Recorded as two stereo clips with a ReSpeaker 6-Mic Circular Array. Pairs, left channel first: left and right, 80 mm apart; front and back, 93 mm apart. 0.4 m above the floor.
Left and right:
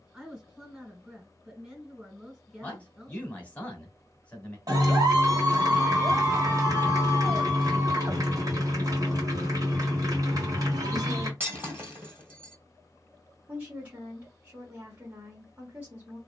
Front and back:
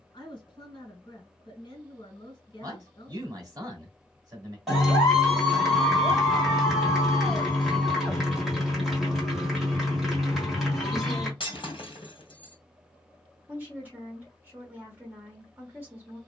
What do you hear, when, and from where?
0.1 s a woman speaking: 15° right, 1.7 m
2.6 s a man speaking: 155° left, 1.1 m
4.7 s a clap: 90° right, 1.5 m
11.4 s breaking glass: 25° right, 1.4 m
13.5 s a woman speaking: 130° right, 1.4 m